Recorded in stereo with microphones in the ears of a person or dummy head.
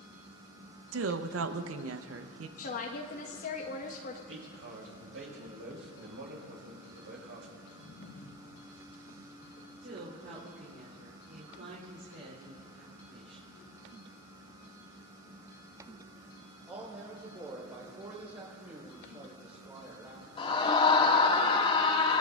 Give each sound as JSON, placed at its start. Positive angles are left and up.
{"t": 0.9, "sound": "a woman speaking", "side_deg": -85, "distance_m": 1.0}
{"t": 2.6, "sound": "a woman speaking", "side_deg": 50, "distance_m": 1.5}
{"t": 4.3, "sound": "a man speaking", "side_deg": -80, "distance_m": 6.0}
{"t": 7.6, "sound": "footsteps", "side_deg": 65, "distance_m": 3.0}
{"t": 9.8, "sound": "a woman speaking", "side_deg": -60, "distance_m": 3.5}
{"t": 16.7, "sound": "a man speaking", "side_deg": -35, "distance_m": 4.5}
{"t": 20.4, "sound": "a scream", "side_deg": 30, "distance_m": 2.0}